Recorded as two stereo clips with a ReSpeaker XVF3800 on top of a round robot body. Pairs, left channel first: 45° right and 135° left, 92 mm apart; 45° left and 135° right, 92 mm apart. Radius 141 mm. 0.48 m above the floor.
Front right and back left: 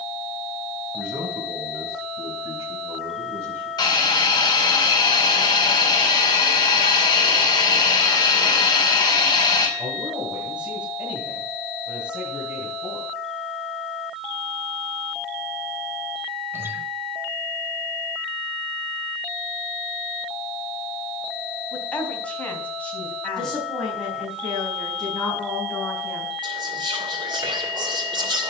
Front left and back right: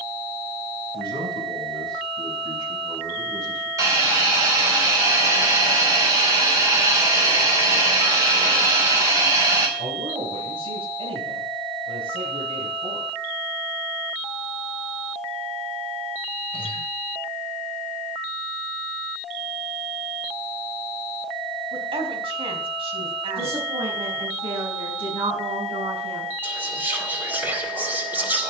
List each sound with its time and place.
0.9 s a man speaking: 160° right, 3.5 m
3.8 s a hiss: 85° right, 4.5 m
9.8 s a man speaking: 145° right, 8.5 m
16.5 s a guitar: 70° left, 1.0 m
21.7 s a woman speaking: 120° right, 4 m
23.4 s a woman speaking: 130° right, 4.5 m
26.4 s whispering: 160° left, 2.5 m